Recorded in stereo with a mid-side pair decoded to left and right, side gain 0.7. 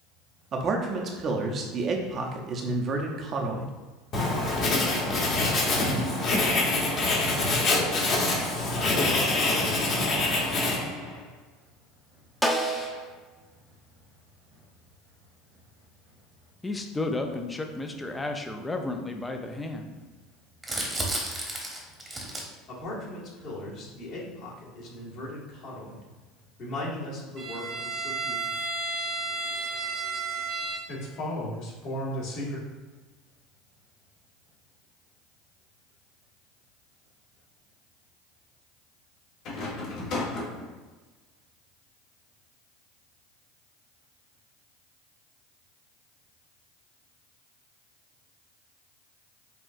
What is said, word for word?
Apart from its pillars, the egg pocket is an inverted conoid. He stood up and shook Mister Asher reverently by the hand. Apart from its pillars, the egg pocket is an inverted conoid, reminding us of the work of Sophia. Its followers formed a secret.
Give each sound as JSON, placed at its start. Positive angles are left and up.
{"t": 0.5, "sound": "a man speaking", "azimuth_deg": -40, "distance_m": 0.8}
{"t": 4.1, "sound": "writing", "azimuth_deg": 40, "distance_m": 1.2}
{"t": 12.4, "sound": "a snare drum", "azimuth_deg": 0, "distance_m": 0.8}
{"t": 16.6, "sound": "a man speaking", "azimuth_deg": 10, "distance_m": 0.5}
{"t": 20.6, "sound": "crumpling", "azimuth_deg": -15, "distance_m": 1.1}
{"t": 22.7, "sound": "a man speaking", "azimuth_deg": 55, "distance_m": 1.7}
{"t": 27.4, "sound": "a violin", "azimuth_deg": -50, "distance_m": 1.3}
{"t": 30.9, "sound": "a man speaking", "azimuth_deg": 60, "distance_m": 1.8}
{"t": 39.5, "sound": "a rattle", "azimuth_deg": 55, "distance_m": 1.1}